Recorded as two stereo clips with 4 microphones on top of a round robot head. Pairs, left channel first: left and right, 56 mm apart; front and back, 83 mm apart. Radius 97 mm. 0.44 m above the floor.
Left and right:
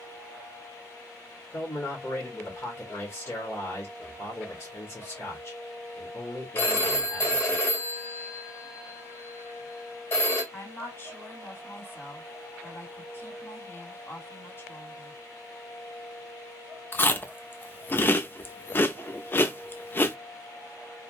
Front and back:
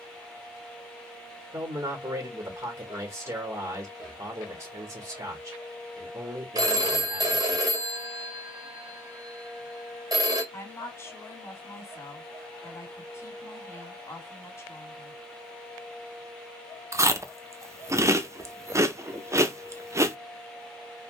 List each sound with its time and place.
1.5 s a man speaking: 145° left, 1.4 m
6.5 s a phone ringing: 140° left, 1.3 m
10.5 s a woman speaking: 50° left, 2 m
16.9 s chewing: 135° left, 0.6 m